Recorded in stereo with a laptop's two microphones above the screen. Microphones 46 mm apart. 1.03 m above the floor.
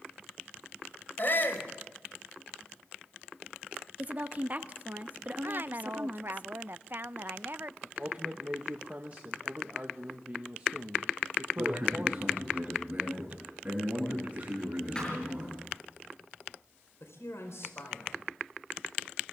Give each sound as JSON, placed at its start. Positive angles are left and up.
{"t": 1.2, "sound": "a shout", "side_deg": 45, "distance_m": 5.0}
{"t": 4.0, "sound": "a woman speaking", "side_deg": -35, "distance_m": 1.0}
{"t": 5.4, "sound": "a woman speaking", "side_deg": -50, "distance_m": 0.6}
{"t": 7.8, "sound": "a man speaking", "side_deg": -35, "distance_m": 1.3}
{"t": 11.6, "sound": "a man speaking", "side_deg": -25, "distance_m": 8.0}
{"t": 14.9, "sound": "a thud", "side_deg": 20, "distance_m": 6.5}
{"t": 17.0, "sound": "a man speaking", "side_deg": 75, "distance_m": 4.5}